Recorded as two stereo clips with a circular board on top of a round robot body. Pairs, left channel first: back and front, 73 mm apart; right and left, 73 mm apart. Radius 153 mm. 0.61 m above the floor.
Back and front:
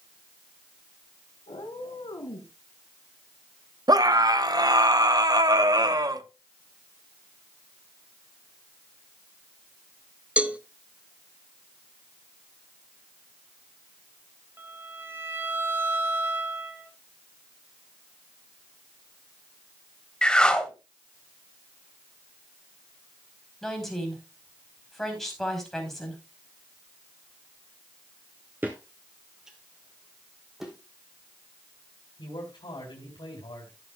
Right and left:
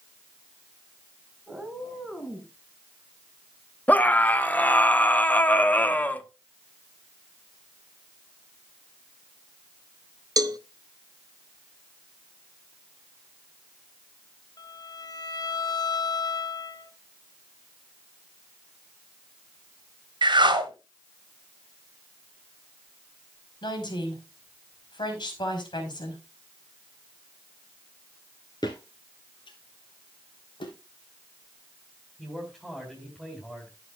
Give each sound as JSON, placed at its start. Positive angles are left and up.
{"t": 1.5, "sound": "a cat meowing", "azimuth_deg": 175, "distance_m": 1.4}
{"t": 3.9, "sound": "a scream", "azimuth_deg": -20, "distance_m": 1.4}
{"t": 10.4, "sound": "a cowbell", "azimuth_deg": 70, "distance_m": 1.0}
{"t": 14.6, "sound": "a violin", "azimuth_deg": -60, "distance_m": 1.9}
{"t": 20.2, "sound": "a whoosh", "azimuth_deg": 100, "distance_m": 1.7}
{"t": 23.6, "sound": "a woman speaking", "azimuth_deg": -95, "distance_m": 5.0}
{"t": 28.6, "sound": "footsteps", "azimuth_deg": -60, "distance_m": 0.6}
{"t": 32.2, "sound": "a man speaking", "azimuth_deg": -175, "distance_m": 4.5}